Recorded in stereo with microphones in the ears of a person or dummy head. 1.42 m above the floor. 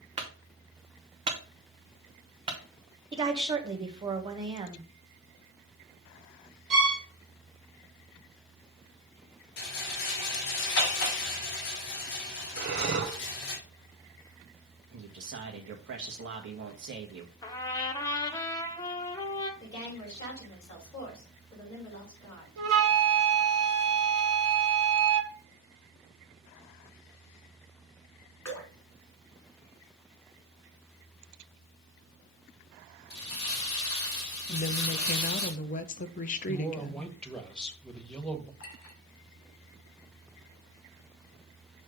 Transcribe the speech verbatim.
He died shortly before one a m You've decided your precious lobby won't save you. The gang were shouting themselves hoarse for the Limberlost Guard. And then when they came out on the wet, slippery street again. He wore a white dress with a yellow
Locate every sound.
0.2 s a clunk: 25° right (ahead or behind), 1.0 m
3.1 s a woman speaking: 20° right (ahead or behind), 1.1 m
6.7 s a violin: 70° right (ahead or behind), 1.7 m
9.6 s a rattle: 60° left (ahead or behind), 2.0 m
12.6 s breathing: 50° right (ahead or behind), 0.9 m
14.9 s a man speaking: 60° right (ahead or behind), 1.3 m
17.4 s a trumpet: 20° left (ahead or behind), 0.8 m
19.6 s a woman speaking: 30° left (ahead or behind), 4 m
22.6 s a flute: 80° right, 0.9 m
28.4 s dripping: 20° left (ahead or behind), 3 m
33.1 s crumpling: 30° left (ahead or behind), 3 m
34.5 s a woman speaking: 40° left (ahead or behind), 0.5 m
36.5 s a man speaking: 5° left (ahead or behind), 1.1 m
38.6 s a clink: 70° left (ahead or behind), 2.5 m